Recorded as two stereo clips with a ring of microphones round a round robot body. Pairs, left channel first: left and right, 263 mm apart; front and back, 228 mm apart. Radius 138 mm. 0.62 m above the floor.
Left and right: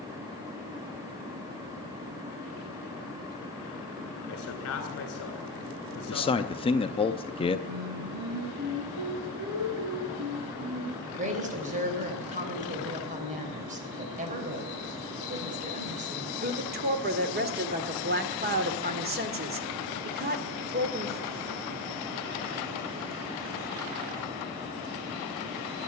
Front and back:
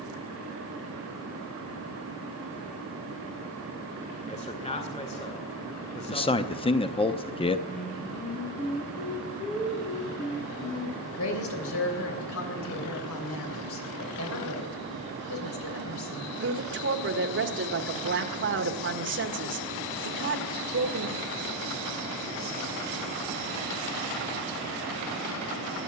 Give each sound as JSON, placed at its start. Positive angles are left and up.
{"t": 4.3, "sound": "a man speaking", "azimuth_deg": 60, "distance_m": 2.5}
{"t": 6.1, "sound": "a man speaking", "azimuth_deg": 40, "distance_m": 0.6}
{"t": 7.7, "sound": "singing", "azimuth_deg": -65, "distance_m": 2.5}
{"t": 11.1, "sound": "a woman speaking", "azimuth_deg": -30, "distance_m": 3.0}
{"t": 16.4, "sound": "a woman speaking", "azimuth_deg": -145, "distance_m": 1.6}